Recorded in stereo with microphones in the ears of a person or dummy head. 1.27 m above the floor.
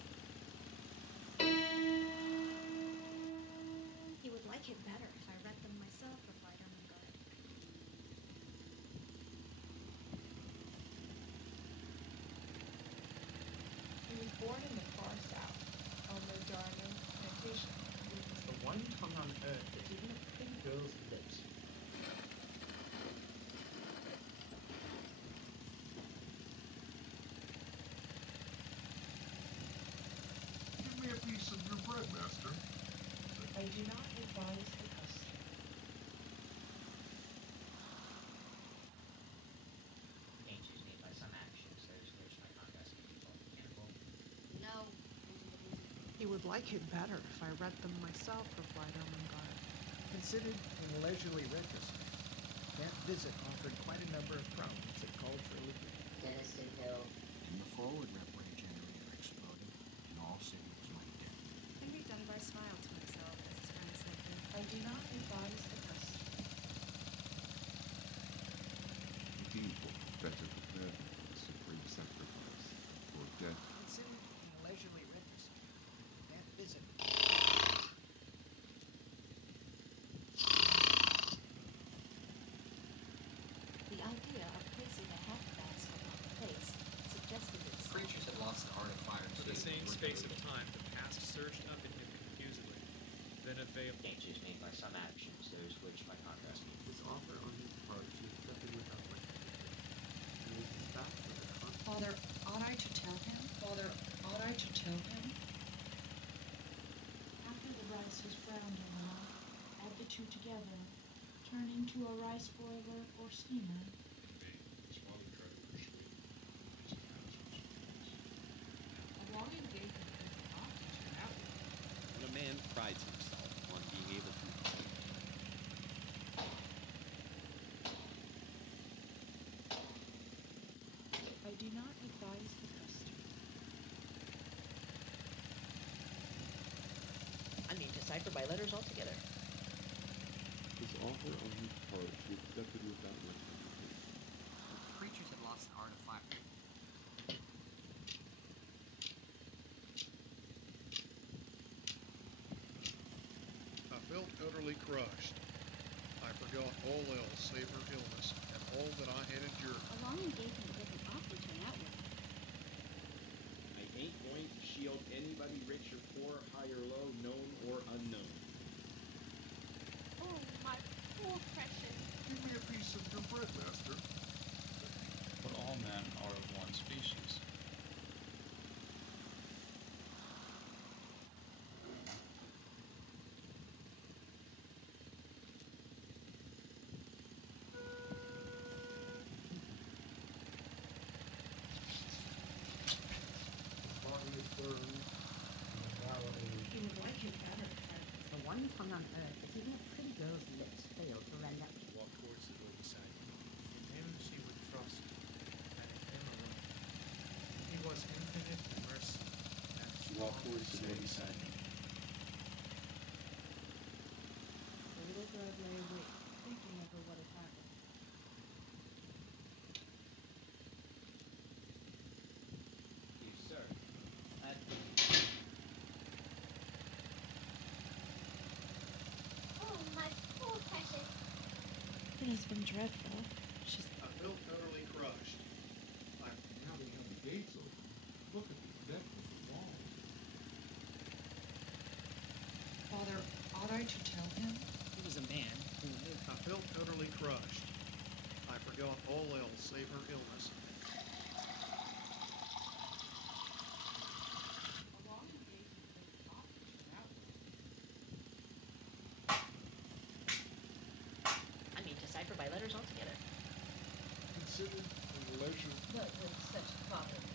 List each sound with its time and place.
1.4 s a piano: 35° left (ahead or behind), 1.7 m
4.2 s a woman speaking: 75° left (ahead or behind), 2 m
7.3 s singing: centre (ahead or behind), 5.5 m
14.1 s a woman speaking: 45° left (ahead or behind), 4 m
18.3 s a woman speaking: 35° right (ahead or behind), 1.9 m
21.6 s crushing: 40° left (ahead or behind), 0.5 m
24.5 s a thud: 55° left (ahead or behind), 3.5 m
30.8 s a man speaking: centre (ahead or behind), 6 m
33.5 s a woman speaking: 5° left (ahead or behind), 5.5 m
40.5 s a man speaking: 15° right (ahead or behind), 6.5 m
44.5 s a woman speaking: 70° left (ahead or behind), 4 m
46.2 s a woman speaking: 75° right (ahead or behind), 0.6 m
50.1 s a man speaking: 60° left (ahead or behind), 0.5 m
55.8 s footsteps: 10° right (ahead or behind), 2 m; by 57.1 s 20° right (ahead or behind), 3.5 m
57.4 s a man speaking: 75° right (ahead or behind), 0.9 m
61.8 s a woman speaking: 75° left (ahead or behind), 1.5 m
64.5 s a woman speaking: 5° right (ahead or behind), 6.5 m
69.4 s a man speaking: 75° left (ahead or behind), 0.7 m
73.8 s a man speaking: 85° left, 1.3 m
77.0 s snoring: 35° left (ahead or behind), 1.0 m
83.9 s a woman speaking: 25° left (ahead or behind), 1.9 m
87.8 s a man speaking: 90° left, 3 m
89.4 s a man speaking: 65° left (ahead or behind), 1.2 m
94.0 s a man speaking: 25° left (ahead or behind), 2.5 m
96.9 s a man speaking: 55° right (ahead or behind), 1.8 m
101.9 s a woman speaking: 55° left (ahead or behind), 1.7 m
103.6 s a woman speaking: 25° left (ahead or behind), 3 m
107.4 s a woman speaking: 35° left (ahead or behind), 3.5 m
114.2 s a man speaking: 75° left (ahead or behind), 5.5 m
119.2 s a woman speaking: 50° left (ahead or behind), 4 m
122.1 s a man speaking: 35° right (ahead or behind), 0.5 m
124.6 s an explosion: 25° left (ahead or behind), 2 m
131.4 s a woman speaking: 10° left (ahead or behind), 0.5 m
137.7 s a man speaking: 15° left (ahead or behind), 0.9 m
140.8 s a man speaking: 40° left (ahead or behind), 0.6 m
144.9 s a man speaking: 80° right, 0.9 m
146.3 s footsteps: 50° left (ahead or behind), 3 m; by 147.4 s 40° left (ahead or behind), 3 m
148.1 s ticking: 15° left (ahead or behind), 1.5 m
153.9 s a man speaking: 50° right (ahead or behind), 0.7 m
159.9 s a woman speaking: 25° left (ahead or behind), 0.7 m
163.7 s a man speaking: 50° left (ahead or behind), 0.9 m
170.2 s a woman speaking: 45° right (ahead or behind), 0.7 m
172.3 s a man speaking: 80° left, 1.9 m
175.4 s a man speaking: 30° left (ahead or behind), 2 m
181.5 s a drawer: 45° right (ahead or behind), 1.6 m
187.7 s a flute: 5° right (ahead or behind), 3.5 m
189.3 s breathing: 25° right (ahead or behind), 3 m
191.7 s sawing: 40° right (ahead or behind), 5 m
193.8 s a man speaking: 35° left (ahead or behind), 3.5 m
196.7 s a woman speaking: 45° left (ahead or behind), 2.5 m
198.2 s a woman speaking: 70° left (ahead or behind), 0.8 m
201.8 s a man speaking: 55° right (ahead or behind), 0.7 m
203.7 s a man speaking: 65° left (ahead or behind), 1.4 m
210.0 s a man speaking: 5° right (ahead or behind), 6 m
214.9 s a woman speaking: 20° left (ahead or behind), 1.4 m
219.8 s a snare drum: 25° right (ahead or behind), 0.5 m
223.2 s a man speaking: 75° left (ahead or behind), 2 m
224.7 s a door slam: 50° left (ahead or behind), 1.7 m
229.6 s a woman speaking: 20° right (ahead or behind), 5.5 m
232.2 s a woman speaking: 35° left (ahead or behind), 0.5 m
234.0 s a man speaking: 60° left (ahead or behind), 4.5 m
236.5 s a man speaking: 70° left (ahead or behind), 1.9 m
242.9 s a woman speaking: 50° left (ahead or behind), 3.5 m
245.0 s a man speaking: 35° left (ahead or behind), 0.7 m
246.3 s a man speaking: 65° left (ahead or behind), 0.8 m
250.8 s a running tap: 60° left (ahead or behind), 1.0 m
254.9 s a woman speaking: 45° left (ahead or behind), 3.5 m
259.3 s a clap: 5° right (ahead or behind), 5.5 m
261.8 s a man speaking: centre (ahead or behind), 1.6 m
264.4 s a man speaking: 40° left (ahead or behind), 0.9 m
265.9 s a woman speaking: 80° left, 5.5 m